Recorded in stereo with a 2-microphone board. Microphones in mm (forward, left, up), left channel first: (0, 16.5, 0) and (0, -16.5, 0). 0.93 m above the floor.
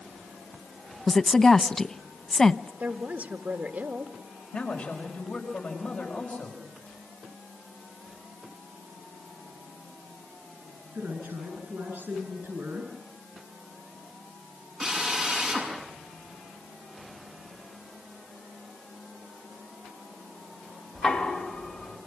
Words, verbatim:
Was it sagacity? Sense? There was her brother ill. Now I shall have to work for my mother also. Did I try to flash safely to Earth?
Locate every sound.
1.1 s a woman speaking: 15° left (ahead or behind), 0.8 m
2.8 s a woman speaking: 60° right (ahead or behind), 1.7 m
4.5 s a man speaking: 40° left (ahead or behind), 5.5 m
10.9 s a woman speaking: 85° right, 9.5 m
14.8 s a drill: 25° right (ahead or behind), 8 m
20.9 s knocking: 35° left (ahead or behind), 3.5 m